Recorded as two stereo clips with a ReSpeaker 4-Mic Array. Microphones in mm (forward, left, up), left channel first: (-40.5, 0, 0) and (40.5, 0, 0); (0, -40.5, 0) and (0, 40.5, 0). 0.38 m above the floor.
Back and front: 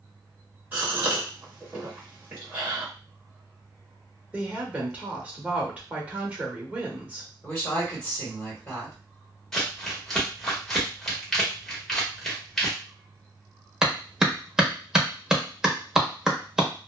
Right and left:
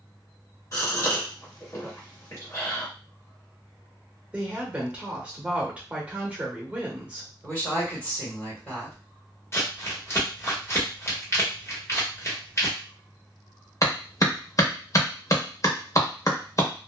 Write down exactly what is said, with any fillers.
They had been tossed about by contrary winds. I wish I could sing like that.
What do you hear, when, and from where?
0.7 s a gasp: 60° right, 1.4 m
4.3 s a woman speaking: 35° left, 0.9 m
7.4 s a woman speaking: 130° right, 1.5 m
9.5 s crumpling: 100° right, 1.0 m
13.8 s a clap: 80° right, 0.8 m